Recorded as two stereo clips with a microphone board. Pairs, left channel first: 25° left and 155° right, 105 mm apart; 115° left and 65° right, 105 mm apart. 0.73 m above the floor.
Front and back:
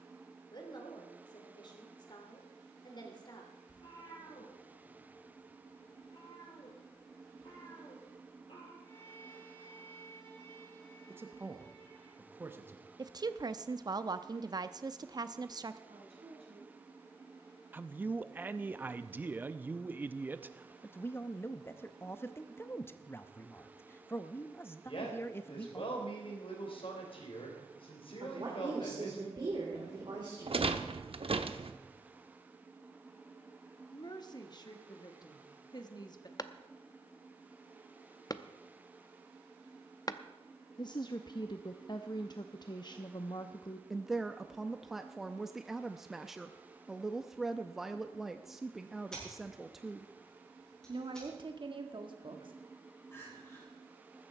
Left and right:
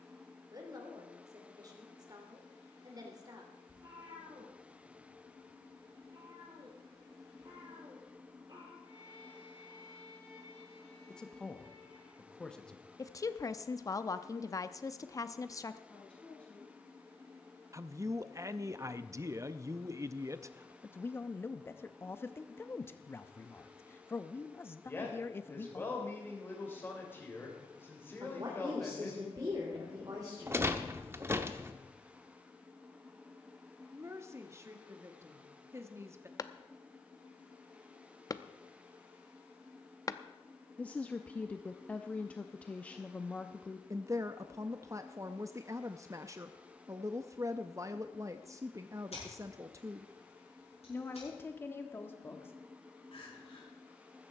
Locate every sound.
0.5 s a woman speaking: 20° right, 3 m
3.7 s a cat meowing: 15° right, 4 m
8.8 s a violin: 85° left, 6.5 m
11.1 s a man speaking: straight behind, 1.1 m
13.0 s a woman speaking: 160° left, 0.7 m
15.9 s a woman speaking: 170° right, 5.5 m
17.7 s a man speaking: 100° right, 0.5 m
20.8 s a man speaking: 65° left, 0.7 m
24.9 s a man speaking: 45° left, 3.5 m
28.2 s a woman speaking: 120° right, 2.5 m
30.5 s a rattle: 135° right, 0.9 m
33.9 s a woman speaking: 10° right, 1.3 m
36.4 s a clap: 65° left, 0.6 m
40.8 s a woman speaking: 40° left, 0.6 m
43.9 s a woman speaking: 70° right, 0.6 m
49.1 s scissors: 105° left, 8.5 m
50.9 s a woman speaking: 175° left, 1.5 m
53.1 s crying: 85° left, 7 m